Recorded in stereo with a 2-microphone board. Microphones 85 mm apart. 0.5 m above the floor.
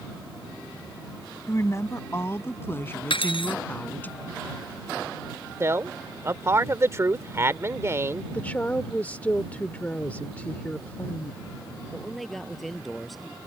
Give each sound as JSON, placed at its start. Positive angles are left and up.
{"t": 1.5, "sound": "a woman speaking", "side_deg": 35}
{"t": 3.1, "sound": "cutlery clinking", "side_deg": 85}
{"t": 5.6, "sound": "a man speaking", "side_deg": -35}
{"t": 8.3, "sound": "a woman speaking", "side_deg": 20}
{"t": 11.9, "sound": "a man speaking", "side_deg": 0}